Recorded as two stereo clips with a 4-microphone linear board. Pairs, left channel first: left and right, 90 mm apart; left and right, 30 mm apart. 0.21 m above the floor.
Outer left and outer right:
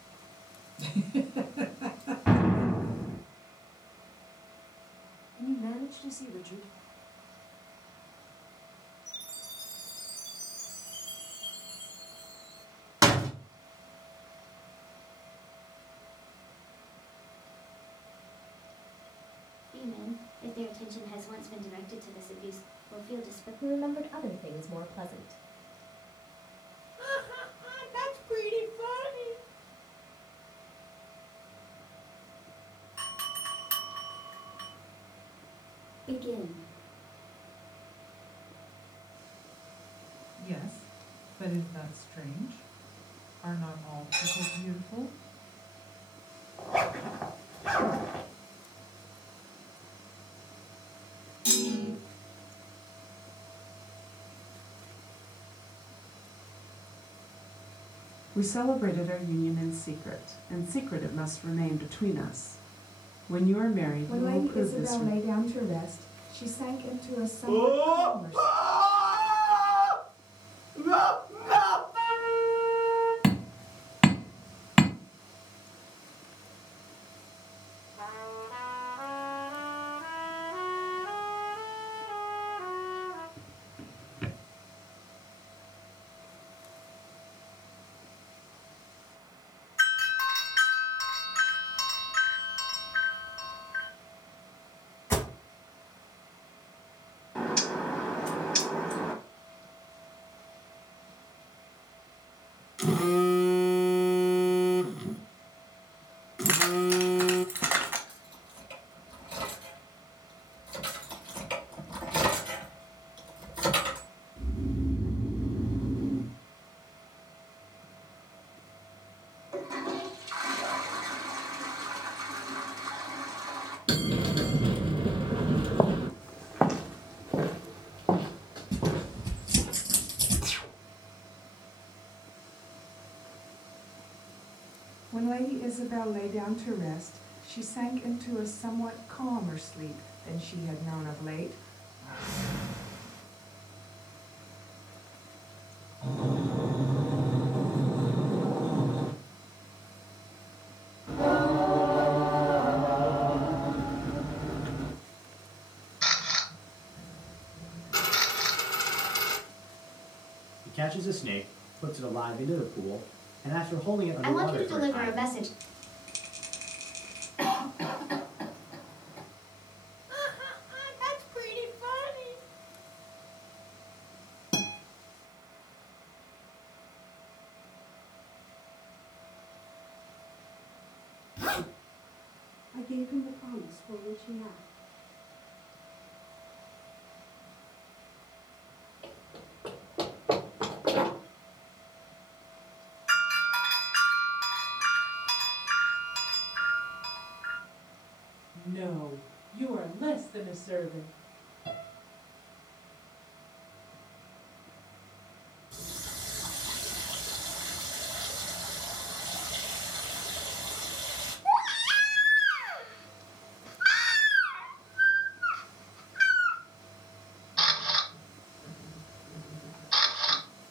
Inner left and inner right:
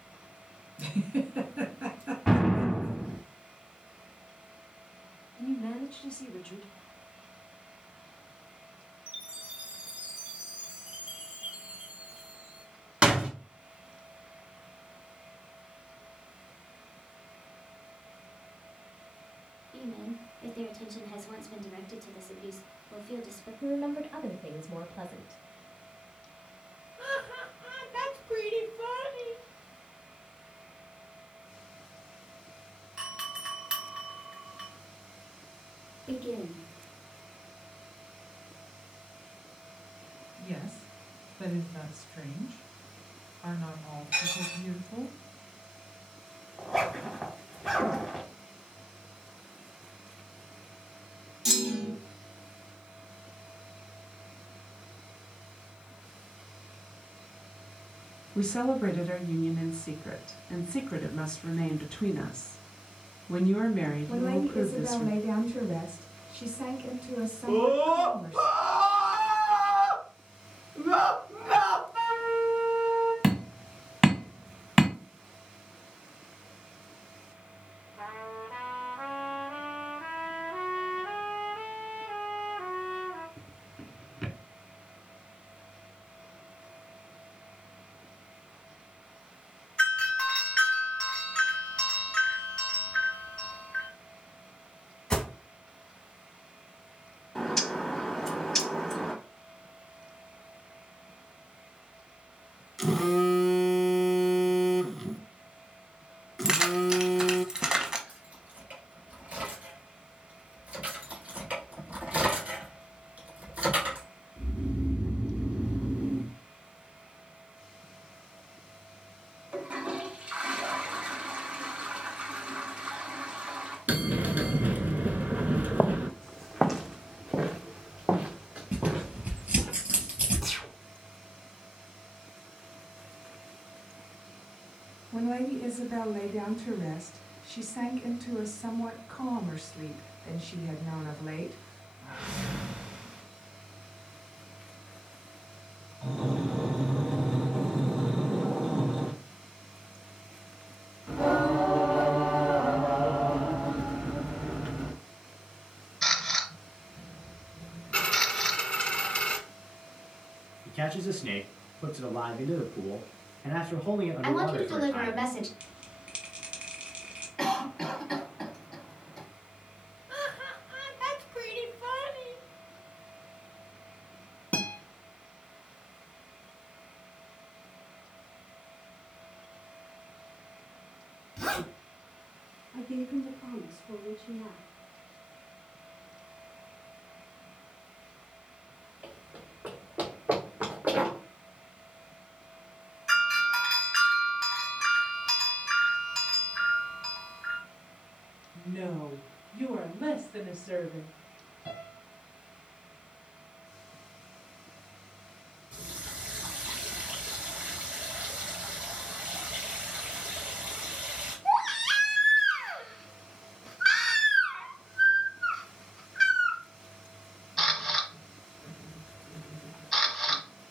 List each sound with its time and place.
0.8 s a giggle: 70° right (ahead or behind), 2 m
2.3 s an explosion: 5° right (ahead or behind), 1.6 m
5.4 s a woman speaking: 35° left (ahead or behind), 1.1 m
9.1 s a chime: 55° right (ahead or behind), 2.5 m
13.0 s a door slam: 40° right (ahead or behind), 1.4 m
19.7 s a woman speaking: 10° left (ahead or behind), 1.4 m
23.6 s a woman speaking: 35° right (ahead or behind), 1.1 m
27.0 s laughter: 40° right (ahead or behind), 3 m
33.0 s a doorbell: 30° right (ahead or behind), 1.6 m
36.1 s a woman speaking: 60° right (ahead or behind), 3 m
40.4 s a woman speaking: 20° right (ahead or behind), 1.1 m
44.1 s dishes clattering: 55° right (ahead or behind), 2.5 m
46.6 s a zipper: 10° right (ahead or behind), 1.6 m
51.5 s a clunk: 15° right (ahead or behind), 1.6 m
58.4 s a woman speaking: 30° left (ahead or behind), 1.4 m
64.1 s a woman speaking: 45° right (ahead or behind), 2.5 m
67.5 s a scream: 40° right (ahead or behind), 2.5 m
71.9 s a flute: 35° right (ahead or behind), 2 m
73.2 s hammering: centre (ahead or behind), 1.3 m
78.0 s a trumpet: 70° right (ahead or behind), 3 m
83.4 s a drawer: 5° left (ahead or behind), 0.6 m
89.8 s a doorbell: 30° left (ahead or behind), 1.7 m
95.1 s an alarm: 25° left (ahead or behind), 1.3 m
97.3 s a bird: 10° left (ahead or behind), 1.4 m
102.8 s a phone buzzing: centre (ahead or behind), 0.6 m
106.5 s keys jangling: 25° right (ahead or behind), 0.8 m
108.1 s keys jangling: 55° right (ahead or behind), 2.5 m
110.8 s keys jangling: 60° right (ahead or behind), 2 m
114.4 s snoring: 75° right (ahead or behind), 3 m
119.5 s a toilet flushing: 45° right (ahead or behind), 0.9 m
123.9 s a bell: 75° right (ahead or behind), 0.6 m
125.7 s footsteps: 45° left (ahead or behind), 0.7 m; by 129.7 s 60° right (ahead or behind), 2 m
128.7 s tearing paper: 45° right (ahead or behind), 3.5 m
130.4 s a gunshot: 5° right (ahead or behind), 0.8 m
135.1 s a woman speaking: 5° right (ahead or behind), 1.3 m
142.0 s a whoosh: 35° right (ahead or behind), 1.3 m
146.0 s breathing: 20° right (ahead or behind), 1.2 m
151.1 s singing: 45° right (ahead or behind), 2 m
156.0 s a camera shutter: 10° left (ahead or behind), 1.5 m
157.9 s a dropped coin: 45° left (ahead or behind), 0.9 m
160.7 s a man speaking: 45° right (ahead or behind), 2.5 m
164.2 s a woman speaking: 5° left (ahead or behind), 1.7 m
165.6 s a bell: 45° right (ahead or behind), 0.9 m
167.4 s a cough: 20° left (ahead or behind), 1.0 m
170.1 s laughter: 45° right (ahead or behind), 1.6 m
174.5 s a guitar: 60° left (ahead or behind), 0.7 m
181.4 s a zipper: 15° left (ahead or behind), 1.4 m
182.7 s a woman speaking: 35° right (ahead or behind), 1.9 m
189.0 s running footsteps: 75° right (ahead or behind), 3 m; by 191.2 s 60° right (ahead or behind), 2 m
193.1 s a doorbell: centre (ahead or behind), 1.9 m
198.6 s a woman speaking: 50° right (ahead or behind), 3 m
201.7 s a piano: 65° right (ahead or behind), 3.5 m
205.7 s a running tap: 45° right (ahead or behind), 3 m
211.4 s a baby crying: centre (ahead or behind), 1.1 m
217.6 s a camera shutter: 5° left (ahead or behind), 1.1 m